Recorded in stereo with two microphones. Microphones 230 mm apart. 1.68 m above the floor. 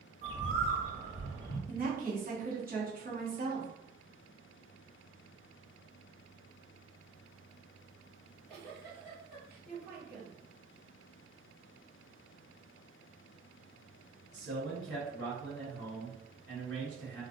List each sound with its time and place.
0.2 s a bird: 60° right (ahead or behind), 1.6 m
1.7 s a woman speaking: 40° right (ahead or behind), 0.8 m
8.2 s a giggle: 50° right (ahead or behind), 1.4 m
14.3 s a man speaking: 55° right (ahead or behind), 1.2 m